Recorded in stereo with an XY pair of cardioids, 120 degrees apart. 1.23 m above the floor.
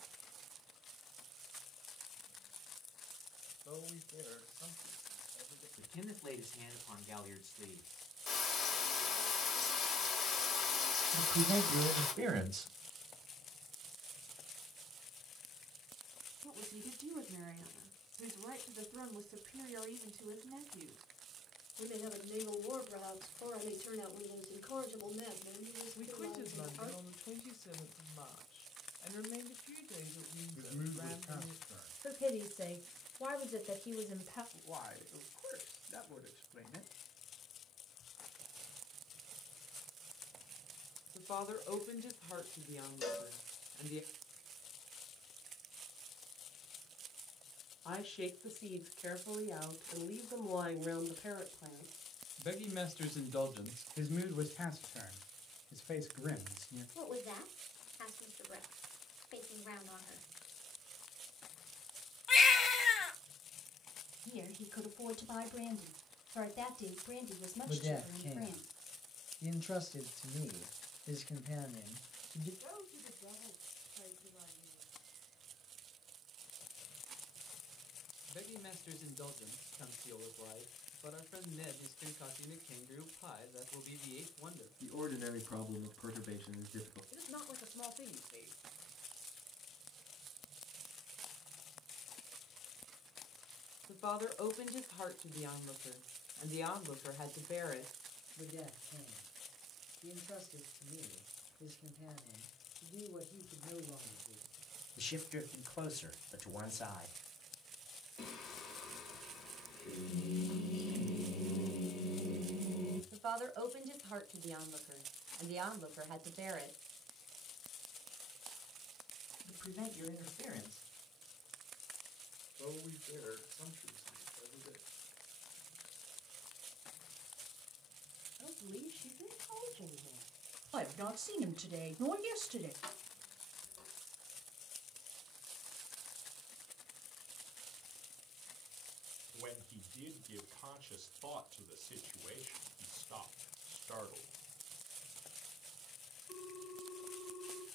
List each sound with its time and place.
3.6 s a man speaking: 50° left, 0.8 m
5.8 s a man speaking: 55° left, 1.0 m
8.3 s frying: 65° left, 1.0 m
11.1 s a man speaking: 60° right, 0.6 m
16.4 s a woman speaking: 60° right, 0.7 m
21.8 s a woman speaking: 60° left, 1.0 m
25.9 s a woman speaking: 45° left, 0.7 m
30.6 s a man speaking: 50° left, 0.8 m
32.0 s a woman speaking: 30° left, 0.6 m
34.5 s a man speaking: 45° left, 0.8 m
41.1 s a woman speaking: 65° left, 0.7 m
43.0 s a cowbell: 55° left, 1.3 m
47.9 s a woman speaking: 55° left, 1.0 m
52.4 s a man speaking: 50° left, 0.8 m
54.0 s a man speaking: 45° left, 0.7 m
57.0 s a woman speaking: 65° left, 1.0 m
62.3 s a baby crying: 40° left, 0.8 m
64.2 s a woman speaking: 60° left, 1.1 m
67.7 s a man speaking: 30° left, 0.6 m
72.6 s a woman speaking: 55° left, 1.1 m
78.3 s a man speaking: 60° left, 0.6 m
84.8 s a man speaking: 50° left, 1.2 m
87.1 s a woman speaking: 55° left, 0.8 m
93.9 s a woman speaking: 65° left, 0.7 m
98.4 s a man speaking: 50° left, 1.2 m
105.0 s a man speaking: 50° left, 0.9 m
108.2 s singing: 70° left, 1.0 m
113.1 s a woman speaking: 65° right, 0.7 m
119.4 s a man speaking: 65° left, 1.2 m
122.6 s a man speaking: 70° left, 0.9 m
128.4 s a woman speaking: 55° right, 0.6 m
130.7 s a woman speaking: 55° right, 0.6 m
132.8 s keys jangling: 65° left, 1.0 m
139.3 s a man speaking: 65° right, 0.8 m
146.3 s a ringtone: 45° left, 0.9 m